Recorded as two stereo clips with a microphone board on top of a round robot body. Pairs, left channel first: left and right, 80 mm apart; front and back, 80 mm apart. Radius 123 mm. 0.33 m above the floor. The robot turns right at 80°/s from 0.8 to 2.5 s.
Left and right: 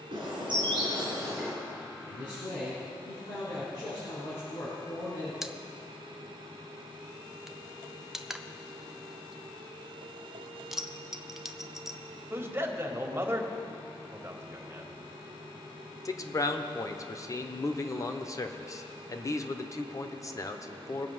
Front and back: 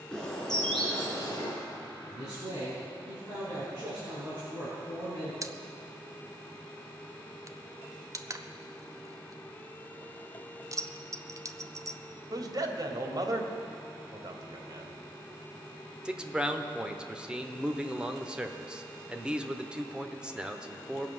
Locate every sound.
0.1 s a bird: 80° right, 4.5 m; by 1.5 s 20° right, 4.5 m
2.0 s a man speaking: 75° left, 4.5 m; by 5.3 s 115° left, 4.5 m
5.4 s a pop: 170° right, 0.8 m
12.3 s a man speaking: 150° right, 1.8 m
16.1 s a man speaking: 105° left, 1.2 m